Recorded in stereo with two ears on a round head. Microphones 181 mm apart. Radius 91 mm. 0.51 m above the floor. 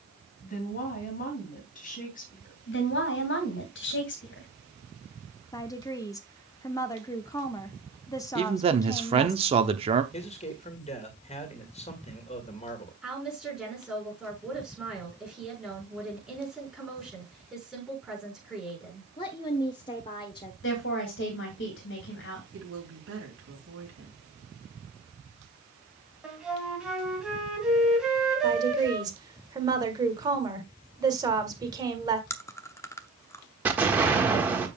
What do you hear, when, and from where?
0.4 s a woman speaking: 45° left (ahead or behind), 3 m
2.7 s a woman speaking: 65° left (ahead or behind), 2.5 m
5.5 s a woman speaking: 15° left (ahead or behind), 0.9 m
8.3 s a man speaking: 30° right (ahead or behind), 0.9 m
10.1 s a man speaking: 35° left (ahead or behind), 2 m
13.0 s a woman speaking: 5° right (ahead or behind), 5.5 m
19.2 s a woman speaking: 25° left (ahead or behind), 1.1 m
20.6 s a woman speaking: 55° left (ahead or behind), 2.5 m
22.5 s a woman speaking: 65° right (ahead or behind), 3.5 m
26.2 s a flute: 5° right (ahead or behind), 2.5 m
28.4 s a woman speaking: 20° right (ahead or behind), 1.8 m
32.3 s chewing: 15° left (ahead or behind), 0.6 m
33.6 s an explosion: 10° right (ahead or behind), 1.4 m